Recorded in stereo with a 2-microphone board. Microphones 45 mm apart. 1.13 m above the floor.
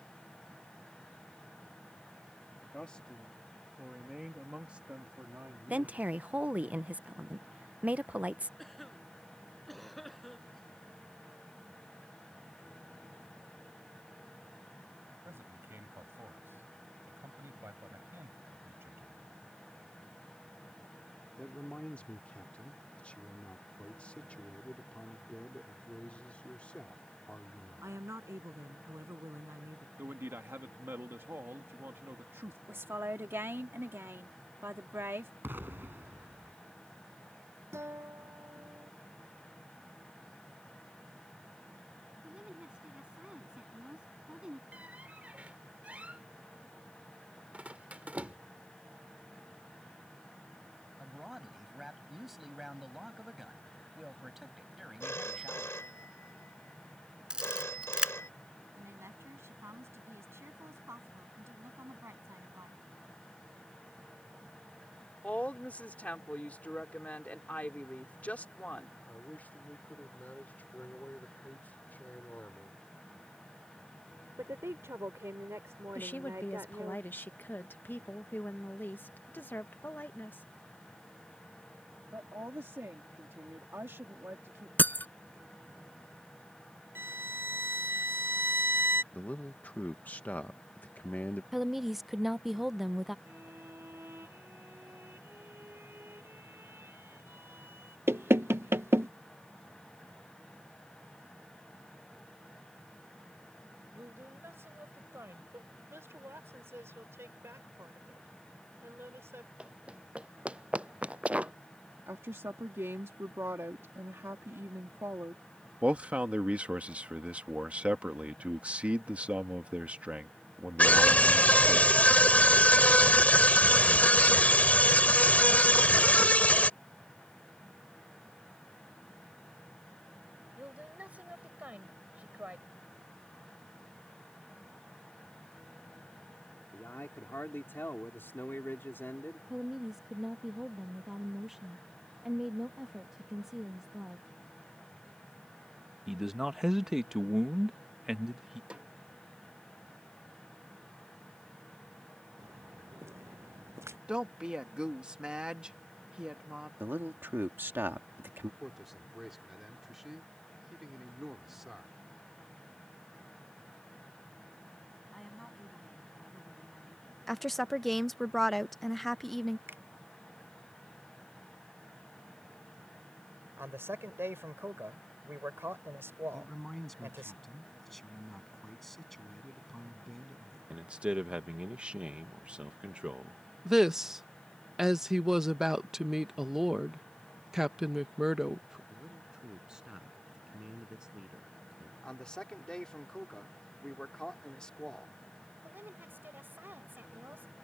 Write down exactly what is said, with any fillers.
Dusty, who remained amongst them for nine years. Then Terry, wholly in his element, made a polite... Presently came Carforth, accompanied by but a handful of creatures. That reminds me, Captain, that you are not quite situated upon a bed of roses yourself, are you not? I am not able then, however willing I may be. Though indeed I haven't meddled at all, if you want to know the truth. Was followed again and again by the brave... loosely round the lock of a gun will protect it during the heavy shower. When they left her, she promised to be as cheerful as possible and to look on the bright side of life. Old Missus Temple used to recommend an ivy leaf, just one. I wish that we could have managed to bring away the Fate's chain armor. But the big trouble came the next morning. She would be as polite as she could to people who, in the least, deserved politeness. But all the same, continued, I shouldn't like to keep... The little troop stopped at the command of... Palamedes could not behold them without... We were messing with the fine, but Mister Watson says he'll take back part of it. And notice that... After supper, games were brought out, and a happy evening followed. Both found their resources for this war separately to exceed the sum of their strength when they all You'll do nothing of the kind, she cried. The eye could hardly tell where the snowy ridges ended. Palamedes could not behold them without emotion, and made no effort to conceal his love. He does not hesitate to wound, and did he... Don't be a goose, Madge, he had mobbed. The little troop stopped at the... Porthos embraced Madame Touchet, heaving an enormous sigh. I am not able. After supper, games were brought out, and a happy evening... On the second day from Coca, we were caught in a squall. It reminds me, Captain, that you are not quite situated upon a bed of... And instead of having any shame or self-control... This, as he was about to meet a lord, Captain McMurdo... The little troop stopped at the command of its leader. On the second day from Coca, we were caught in a squall. The women had stood as silent sentinels,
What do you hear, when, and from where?
2.6 s a man speaking: 30° left (ahead or behind); by 6.7 s 65° right (ahead or behind)
5.7 s a woman speaking: 35° right (ahead or behind)
8.6 s a cough: 5° left (ahead or behind)
15.2 s a man speaking: 60° right (ahead or behind)
21.4 s a man speaking: 30° left (ahead or behind)
27.8 s a woman speaking: 85° right
30.0 s a man speaking: 60° right (ahead or behind)
32.7 s a woman speaking: 65° right (ahead or behind)
35.4 s an explosion: 50° right (ahead or behind)
37.7 s a guitar: 85° right
42.2 s a woman speaking: 20° right (ahead or behind)
44.7 s a squeak: 35° right (ahead or behind)
51.0 s a man speaking: 5° right (ahead or behind)
55.0 s a phone ringing: 70° left (ahead or behind)
57.3 s a camera shutter: 20° right (ahead or behind)
58.8 s a woman speaking: 75° right (ahead or behind)
65.2 s a woman speaking: 35° left (ahead or behind)
69.1 s a man speaking: 40° left (ahead or behind)
74.4 s a woman speaking: 85° right
76.0 s a woman speaking: 50° left (ahead or behind)
82.1 s a woman speaking: 70° right (ahead or behind)
84.8 s breaking glass: 45° left (ahead or behind)
87.0 s a violin: 60° right (ahead or behind)
89.1 s a man speaking: 35° left (ahead or behind)
91.5 s a woman speaking: 5° right (ahead or behind)
93.2 s a violin: 60° right (ahead or behind)
98.1 s knocking: 65° right (ahead or behind)
103.9 s a woman speaking: 70° right (ahead or behind)
105.5 s a woman speaking: 75° right (ahead or behind)
109.6 s running footsteps: 25° right (ahead or behind); by 111.5 s 30° right (ahead or behind)
112.1 s a woman speaking: 75° right (ahead or behind)
115.8 s a man speaking: 30° right (ahead or behind)
120.8 s a scream: 35° left (ahead or behind)
130.6 s a woman speaking: 35° right (ahead or behind)
136.7 s a man speaking: 55° left (ahead or behind)
139.5 s a woman speaking: 10° right (ahead or behind)
146.1 s a man speaking: 10° right (ahead or behind)
148.7 s a snare drum: 30° right (ahead or behind)
152.4 s footsteps: 70° right (ahead or behind); by 154.0 s 80° right
154.1 s a woman speaking: 20° right (ahead or behind)
156.8 s a man speaking: 55° right (ahead or behind)
158.6 s a man speaking: 5° right (ahead or behind)
165.1 s a woman speaking: 5° left (ahead or behind)
167.3 s a woman speaking: 5° left (ahead or behind)
169.7 s a finger snap: 60° right (ahead or behind)
173.6 s a man speaking: 65° right (ahead or behind)
176.3 s a man speaking: 5° left (ahead or behind)
180.7 s a man speaking: 25° right (ahead or behind)
183.7 s a woman speaking: 10° right (ahead or behind)
188.9 s a man speaking: 15° right (ahead or behind)
192.0 s a man speaking: 20° left (ahead or behind)
195.6 s a woman speaking: 50° right (ahead or behind)